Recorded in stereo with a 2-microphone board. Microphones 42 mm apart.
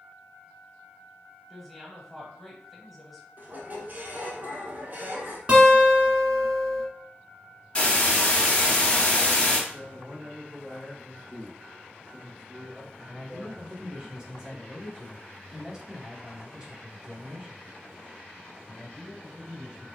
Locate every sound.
1.5 s a woman speaking: centre (ahead or behind), 1.0 m
3.4 s a squeak: 45° right (ahead or behind), 0.9 m
5.5 s a guitar: 30° right (ahead or behind), 1.5 m
7.8 s a hiss: 25° left (ahead or behind), 1.7 m
9.7 s a man speaking: 20° right (ahead or behind), 1.7 m
13.1 s a man speaking: 20° right (ahead or behind), 1.1 m
18.7 s a man speaking: 20° right (ahead or behind), 1.1 m